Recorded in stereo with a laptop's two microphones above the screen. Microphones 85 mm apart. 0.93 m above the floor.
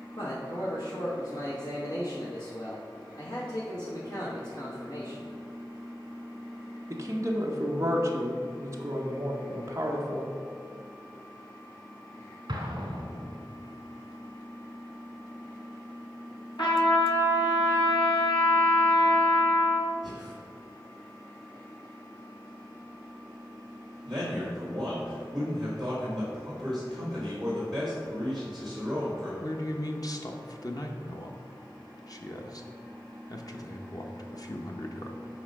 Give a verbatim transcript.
But, however short was my examination of this well, I had taken some account of its conformation. The kingdom of Urartu was growing more and more powerful. Lanyard, for one, wouldn't have thought him the properest company or the best Parisian cicerone for... Where do you mean to stop for the night, Noel? She asked, after they had walked a few hundred yards.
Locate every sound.
0.2 s a man speaking: 60° left (ahead or behind), 1.4 m
6.9 s a woman speaking: 35° right (ahead or behind), 0.7 m
12.5 s an explosion: 65° right (ahead or behind), 1.4 m
16.6 s a trumpet: 80° left, 2 m
20.0 s breathing: 5° right (ahead or behind), 2.5 m
24.1 s a man speaking: 15° right (ahead or behind), 2.5 m
29.4 s a man speaking: 50° left (ahead or behind), 0.9 m